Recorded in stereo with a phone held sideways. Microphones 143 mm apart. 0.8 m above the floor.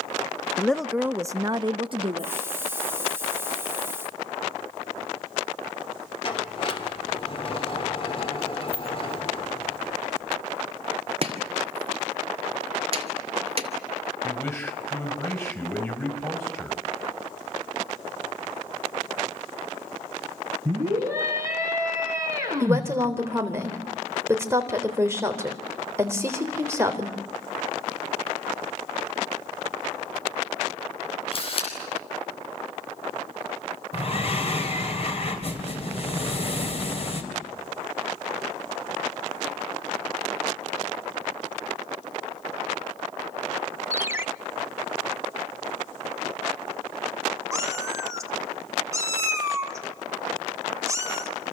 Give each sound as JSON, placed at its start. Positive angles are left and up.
{"t": 0.6, "sound": "a woman speaking", "side_deg": 10, "distance_m": 0.6}
{"t": 2.2, "sound": "a hiss", "side_deg": -15, "distance_m": 1.9}
{"t": 6.2, "sound": "a sliding door", "side_deg": 40, "distance_m": 3.0}
{"t": 11.2, "sound": "chopping", "side_deg": -45, "distance_m": 2.5}
{"t": 14.2, "sound": "a man speaking", "side_deg": 15, "distance_m": 4.5}
{"t": 20.6, "sound": "a scream", "side_deg": -25, "distance_m": 6.5}
{"t": 22.6, "sound": "a woman speaking", "side_deg": -20, "distance_m": 3.5}
{"t": 31.3, "sound": "a camera shutter", "side_deg": 40, "distance_m": 8.5}
{"t": 33.9, "sound": "breathing", "side_deg": 45, "distance_m": 3.5}
{"t": 43.9, "sound": "a ringtone", "side_deg": -15, "distance_m": 0.6}
{"t": 47.5, "sound": "a cat meowing", "side_deg": -20, "distance_m": 2.0}